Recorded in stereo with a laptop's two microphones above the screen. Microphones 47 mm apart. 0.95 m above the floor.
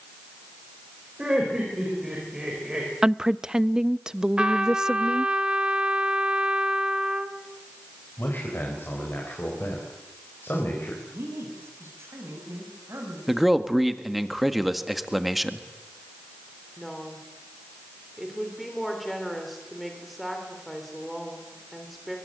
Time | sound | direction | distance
1.2 | laughter | 15° right (ahead or behind) | 5 m
3.0 | a woman speaking | 15° right (ahead or behind) | 0.8 m
4.4 | a trumpet | 25° right (ahead or behind) | 1.5 m
8.2 | a man speaking | 55° left (ahead or behind) | 5 m
11.0 | a man speaking | 75° right (ahead or behind) | 6.5 m
13.3 | a man speaking | 5° right (ahead or behind) | 1.7 m
16.8 | a woman speaking | centre (ahead or behind) | 3 m